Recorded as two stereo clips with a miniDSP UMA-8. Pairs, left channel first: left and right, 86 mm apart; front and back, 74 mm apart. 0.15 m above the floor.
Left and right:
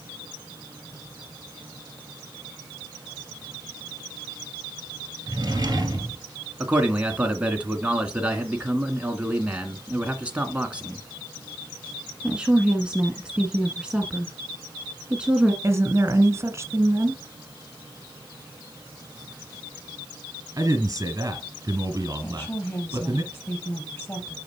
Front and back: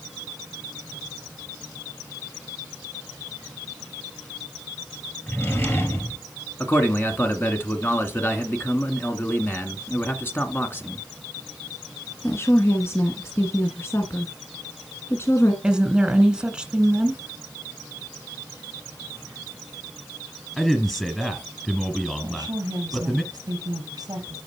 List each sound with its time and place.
5.3 s a drawer: 55° right, 2 m
6.6 s a man speaking: 25° right, 1.5 m
12.2 s a woman speaking: 20° right, 1.3 m
15.6 s a woman speaking: 110° right, 1.3 m
20.6 s a man speaking: 80° right, 1.7 m
22.2 s a woman speaking: 150° left, 3 m